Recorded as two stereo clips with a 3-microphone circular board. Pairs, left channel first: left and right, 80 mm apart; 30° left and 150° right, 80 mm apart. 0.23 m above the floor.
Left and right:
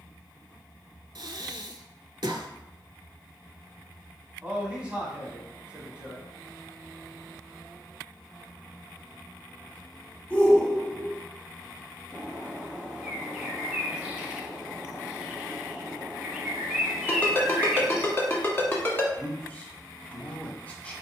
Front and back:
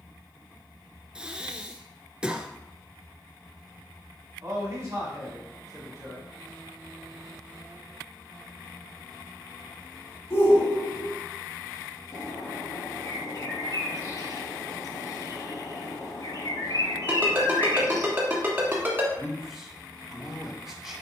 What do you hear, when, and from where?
1.1 s breathing: 70° right, 0.5 m
4.4 s a man speaking: 155° right, 1.5 m
10.3 s a shout: 25° left, 1.3 m
12.1 s a bird: 10° right, 1.0 m
17.1 s a ringtone: 150° left, 1.2 m
19.2 s a man speaking: 130° left, 1.2 m